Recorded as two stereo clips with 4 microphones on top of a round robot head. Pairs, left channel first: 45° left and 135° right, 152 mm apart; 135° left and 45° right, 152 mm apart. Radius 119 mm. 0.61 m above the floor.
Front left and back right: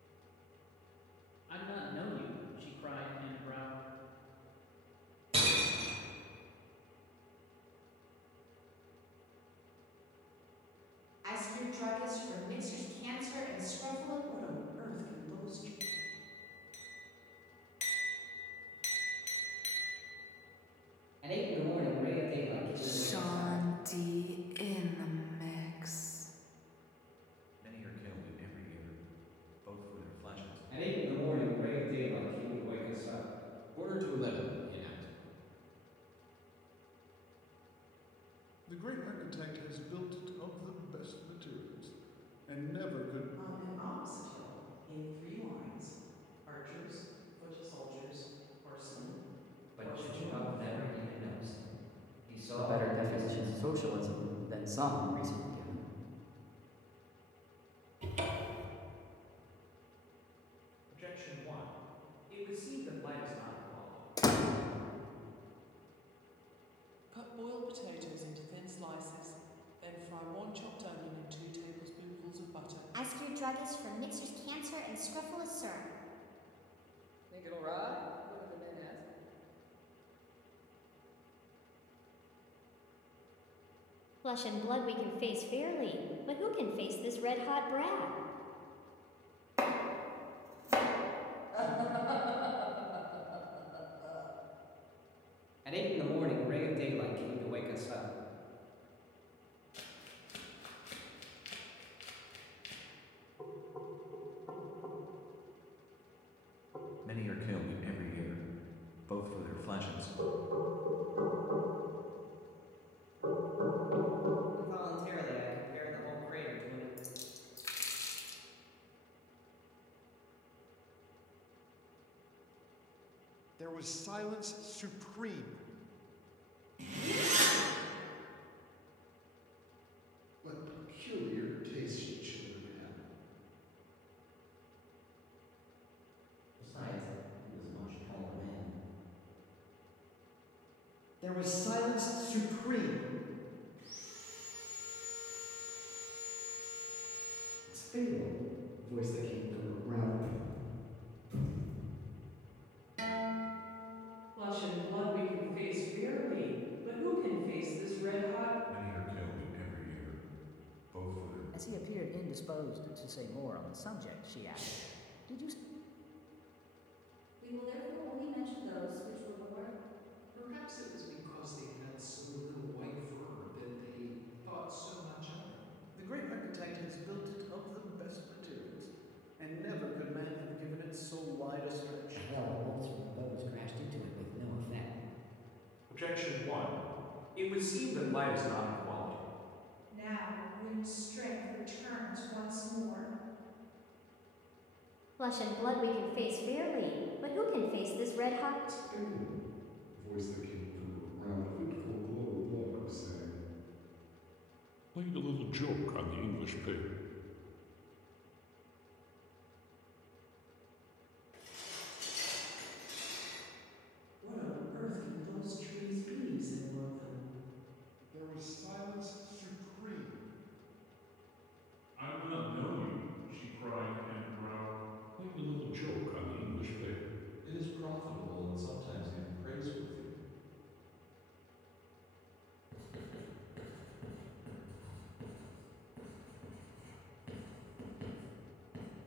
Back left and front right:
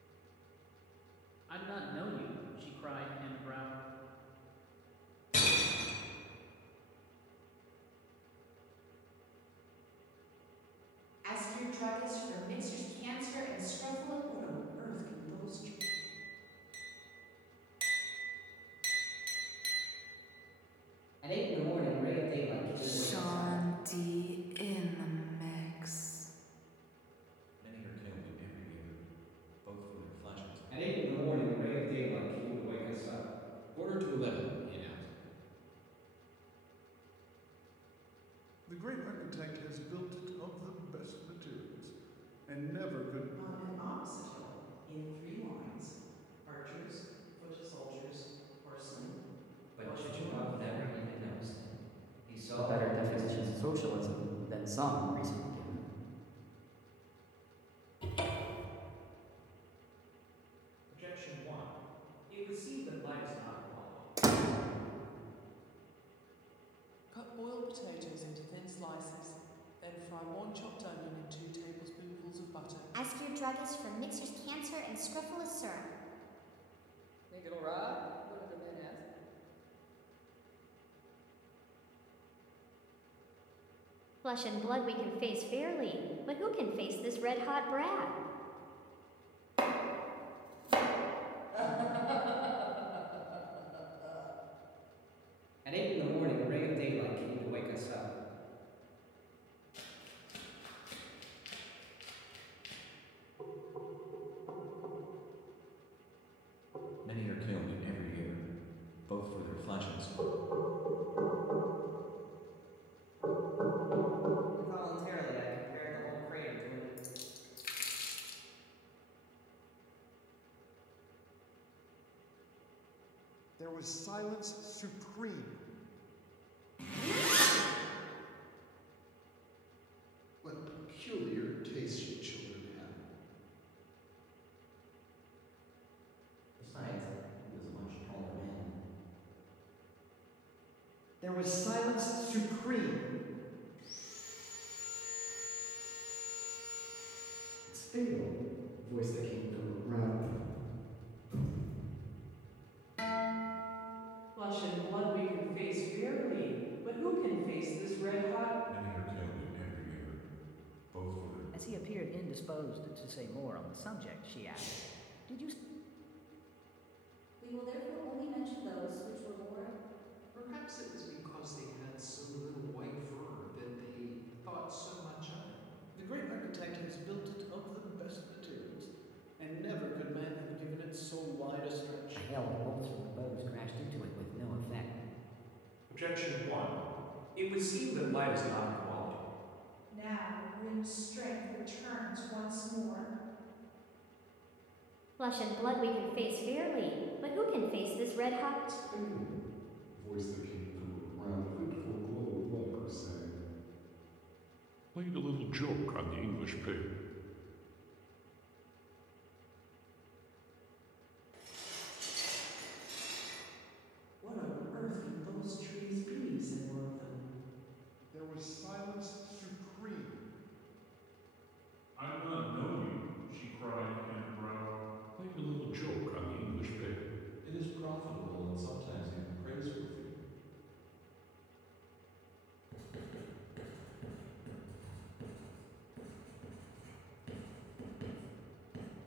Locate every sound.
1.5 s a man speaking: 40° left, 0.8 m
5.3 s breaking glass: 175° left, 0.9 m
11.2 s a woman speaking: 65° right, 2 m
14.3 s a woman speaking: 35° right, 1.6 m
15.8 s a clink: 10° left, 1.2 m
21.2 s a man speaking: 170° right, 1.8 m
22.8 s a woman speaking: 85° left, 0.5 m
27.6 s a man speaking: 25° right, 1.3 m
30.7 s a man speaking: 80° right, 1.7 m
33.8 s a man speaking: 75° right, 1.5 m
38.7 s a man speaking: 10° left, 0.8 m
43.4 s a woman speaking: 55° right, 1.9 m
49.8 s a man speaking: 50° right, 2.5 m
52.6 s a man speaking: 90° right, 1.0 m
58.0 s a cupboard door: 170° right, 0.8 m
60.9 s a man speaking: 30° right, 1.3 m
64.2 s a door slam: straight ahead, 0.7 m
67.1 s a woman speaking: 175° right, 0.9 m
72.9 s a woman speaking: 90° right, 0.8 m
77.3 s a woman speaking: 90° right, 0.9 m
84.2 s a woman speaking: 35° left, 0.7 m
89.6 s chopping: 75° right, 1.0 m
91.5 s laughter: 20° right, 2 m
95.7 s a man speaking: 45° right, 1.2 m
99.7 s crumpling: 90° left, 0.6 m
103.4 s knocking: 50° right, 1.0 m
107.0 s a man speaking: 110° left, 0.8 m
110.2 s knocking: 130° right, 1.5 m
114.6 s a man speaking: 65° left, 1.6 m
117.0 s a splash: 115° left, 0.7 m
123.6 s a man speaking: 135° left, 0.5 m
126.8 s a zipper: 150° right, 1.0 m
130.4 s a man speaking: 135° right, 1.9 m
136.6 s a man speaking: 25° left, 1.9 m
141.2 s a man speaking: 55° left, 1.2 m
143.8 s sawing: 150° left, 0.9 m
147.7 s a man speaking: 50° right, 1.8 m
150.2 s a thud: 125° right, 1.6 m
153.0 s a guitar: 150° right, 1.1 m
154.4 s a woman speaking: 120° right, 2 m
158.7 s a man speaking: 60° right, 1.5 m
161.5 s a man speaking: 60° left, 0.6 m
164.5 s breathing: straight behind, 1.1 m
167.4 s a woman speaking: 135° right, 2 m
170.3 s a woman speaking: 130° right, 2 m
175.9 s a man speaking: 70° right, 1.2 m
182.2 s a man speaking: 150° right, 1.1 m
185.9 s a man speaking: 35° right, 1.8 m
189.9 s a woman speaking: 110° right, 1.9 m
195.2 s a woman speaking: 10° left, 0.9 m
198.6 s a man speaking: 110° right, 2 m
204.9 s a man speaking: 30° left, 0.6 m
211.3 s dishes clattering: 5° left, 1.7 m
214.2 s a woman speaking: 115° right, 2.5 m
218.1 s a man speaking: 130° right, 0.8 m
222.0 s a man speaking: 110° right, 2.5 m
225.2 s a man speaking: 130° right, 1.0 m
227.4 s a man speaking: 15° right, 2.5 m
232.7 s writing: 55° right, 1.6 m